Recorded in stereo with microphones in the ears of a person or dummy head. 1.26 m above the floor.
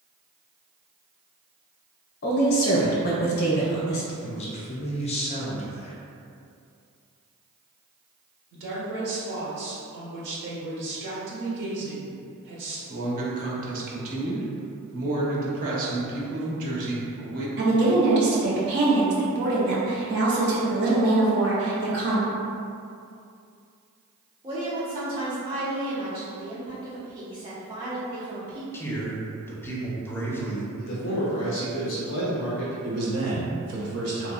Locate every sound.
2.2 s a woman speaking: 45° left (ahead or behind), 0.7 m
4.2 s a man speaking: 30° left (ahead or behind), 0.6 m
8.5 s a woman speaking: 65° right (ahead or behind), 1.2 m
12.9 s a man speaking: 45° right (ahead or behind), 0.9 m
17.6 s a woman speaking: 55° right (ahead or behind), 0.6 m
24.4 s a woman speaking: 25° right (ahead or behind), 0.9 m
28.7 s a man speaking: 10° left (ahead or behind), 0.6 m
30.8 s a man speaking: 55° left (ahead or behind), 0.6 m
32.8 s a man speaking: 80° right, 0.9 m